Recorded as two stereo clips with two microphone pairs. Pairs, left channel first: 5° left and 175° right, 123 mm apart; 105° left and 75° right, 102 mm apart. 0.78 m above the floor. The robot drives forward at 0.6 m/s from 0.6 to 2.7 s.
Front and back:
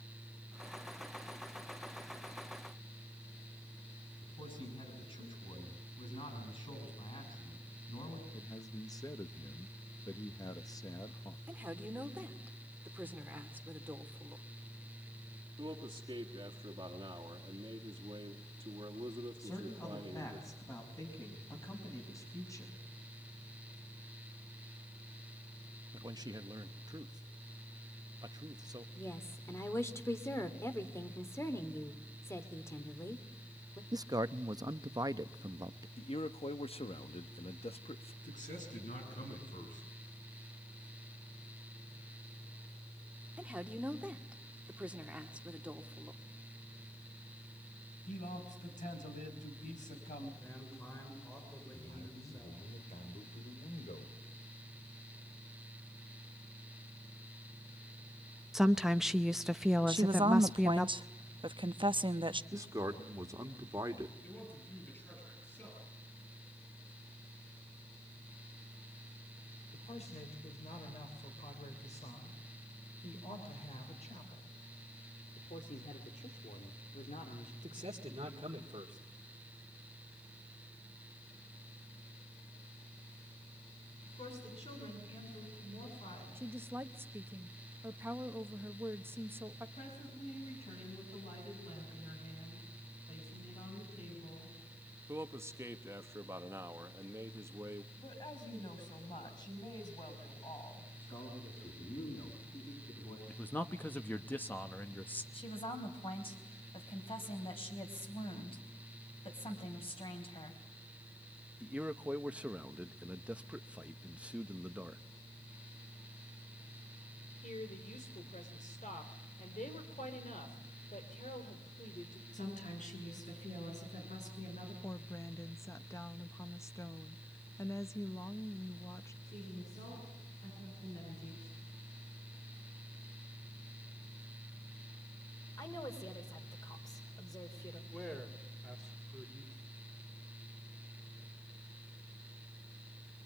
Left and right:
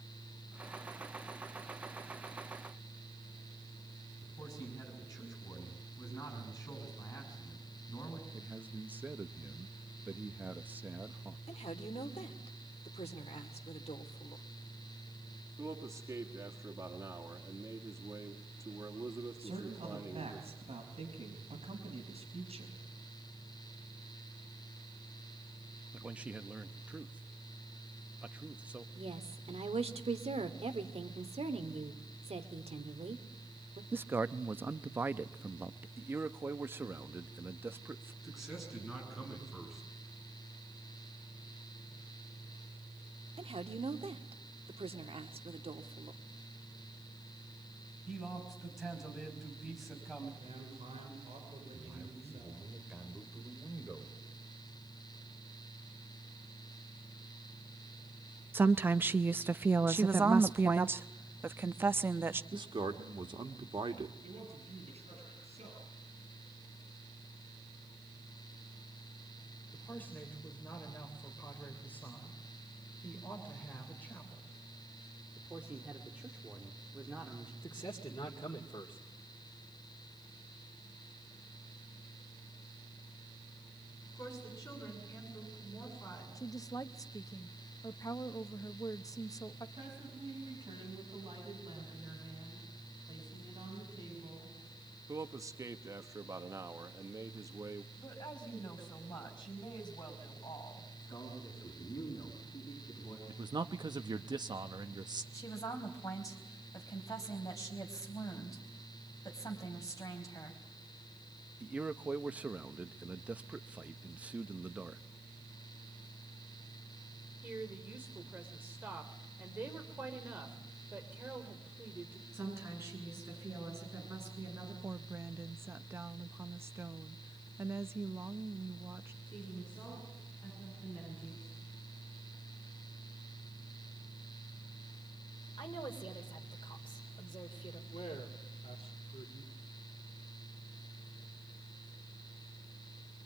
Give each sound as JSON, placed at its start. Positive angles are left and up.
{"t": 4.2, "sound": "a man speaking", "azimuth_deg": 45, "distance_m": 8.0}
{"t": 8.3, "sound": "a man speaking", "azimuth_deg": -25, "distance_m": 0.9}
{"t": 11.5, "sound": "a woman speaking", "azimuth_deg": 110, "distance_m": 1.8}
{"t": 15.6, "sound": "a man speaking", "azimuth_deg": -130, "distance_m": 1.7}
{"t": 19.4, "sound": "a man speaking", "azimuth_deg": -60, "distance_m": 4.5}
{"t": 25.9, "sound": "a man speaking", "azimuth_deg": -145, "distance_m": 0.8}
{"t": 28.9, "sound": "a woman speaking", "azimuth_deg": -65, "distance_m": 1.8}
{"t": 33.9, "sound": "a man speaking", "azimuth_deg": -135, "distance_m": 0.6}
{"t": 36.0, "sound": "a man speaking", "azimuth_deg": -15, "distance_m": 1.0}
{"t": 38.2, "sound": "a man speaking", "azimuth_deg": 10, "distance_m": 7.5}
{"t": 43.4, "sound": "a woman speaking", "azimuth_deg": -95, "distance_m": 1.5}
{"t": 48.1, "sound": "a man speaking", "azimuth_deg": 15, "distance_m": 5.0}
{"t": 50.4, "sound": "a man speaking", "azimuth_deg": -65, "distance_m": 9.0}
{"t": 51.7, "sound": "a man speaking", "azimuth_deg": 5, "distance_m": 3.0}
{"t": 58.5, "sound": "a woman speaking", "azimuth_deg": -100, "distance_m": 0.6}
{"t": 59.9, "sound": "a woman speaking", "azimuth_deg": -140, "distance_m": 0.7}
{"t": 62.5, "sound": "a man speaking", "azimuth_deg": -115, "distance_m": 1.8}
{"t": 64.2, "sound": "a man speaking", "azimuth_deg": -70, "distance_m": 10.0}
{"t": 69.7, "sound": "a man speaking", "azimuth_deg": 30, "distance_m": 4.0}
{"t": 75.4, "sound": "a man speaking", "azimuth_deg": 0, "distance_m": 2.5}
{"t": 77.6, "sound": "a man speaking", "azimuth_deg": 145, "distance_m": 2.0}
{"t": 84.1, "sound": "a woman speaking", "azimuth_deg": 40, "distance_m": 9.5}
{"t": 86.3, "sound": "a woman speaking", "azimuth_deg": 125, "distance_m": 1.0}
{"t": 89.8, "sound": "a woman speaking", "azimuth_deg": -30, "distance_m": 6.5}
{"t": 95.1, "sound": "a man speaking", "azimuth_deg": -115, "distance_m": 1.1}
{"t": 98.0, "sound": "a woman speaking", "azimuth_deg": 55, "distance_m": 5.5}
{"t": 101.0, "sound": "a man speaking", "azimuth_deg": 45, "distance_m": 5.5}
{"t": 103.3, "sound": "a man speaking", "azimuth_deg": -70, "distance_m": 1.0}
{"t": 105.3, "sound": "a woman speaking", "azimuth_deg": 45, "distance_m": 4.0}
{"t": 111.6, "sound": "a man speaking", "azimuth_deg": -120, "distance_m": 0.8}
{"t": 117.4, "sound": "a woman speaking", "azimuth_deg": -5, "distance_m": 3.5}
{"t": 122.3, "sound": "a woman speaking", "azimuth_deg": -10, "distance_m": 8.0}
{"t": 124.8, "sound": "a woman speaking", "azimuth_deg": -45, "distance_m": 0.8}
{"t": 129.2, "sound": "a woman speaking", "azimuth_deg": 25, "distance_m": 9.0}
{"t": 135.6, "sound": "a woman speaking", "azimuth_deg": 65, "distance_m": 3.0}
{"t": 137.9, "sound": "a man speaking", "azimuth_deg": 80, "distance_m": 3.0}